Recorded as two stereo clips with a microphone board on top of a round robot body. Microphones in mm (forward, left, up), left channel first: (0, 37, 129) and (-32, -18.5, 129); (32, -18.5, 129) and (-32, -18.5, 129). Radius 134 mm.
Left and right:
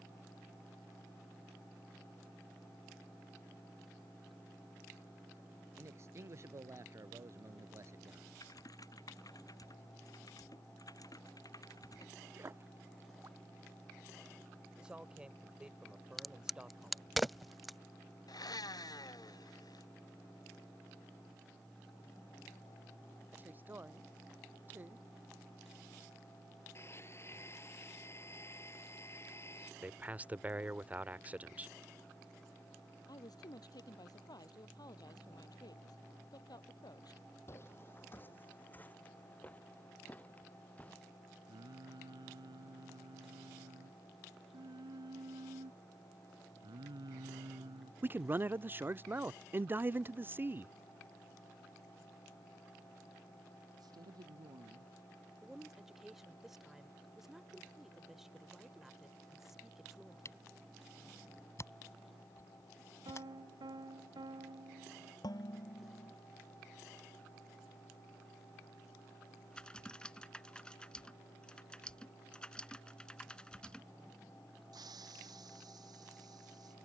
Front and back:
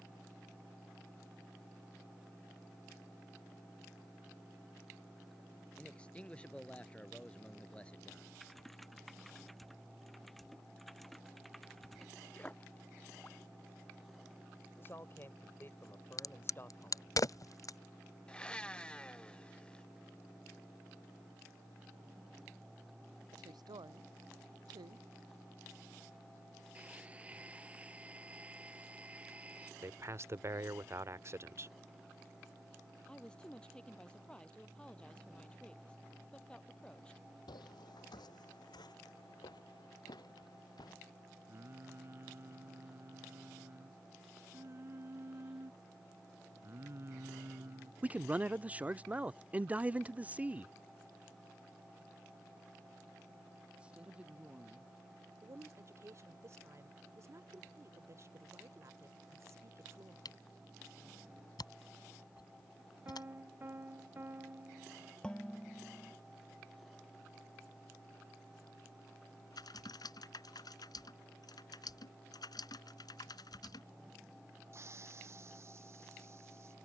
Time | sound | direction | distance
5.8 | a man speaking | 70° right | ?
8.4 | typing on a keyboard | 90° left | ?
12.4 | a splash | 65° right | ?
14.8 | a man speaking | 45° right | ?
16.2 | a crack | 30° right | ?
18.3 | a blender | 75° left | ?
23.3 | a woman speaking | straight behind | ?
26.8 | a blender | 110° left | ?
29.8 | a man speaking | 175° right | ?
33.1 | a woman speaking | 75° left | ?
37.5 | footsteps | 5° left | ?
41.5 | singing | 125° right | ?
48.0 | a man speaking | 135° right | ?
53.7 | a woman speaking | 105° right | ?
55.4 | a woman speaking | 155° left | ?
60.2 | a camera shutter | 15° left | ?
63.0 | a piano | 120° right | ?
65.2 | dishes clattering | 80° left | ?
69.5 | typing on a keyboard | 15° right | ?
74.7 | a hiss | 130° right | ?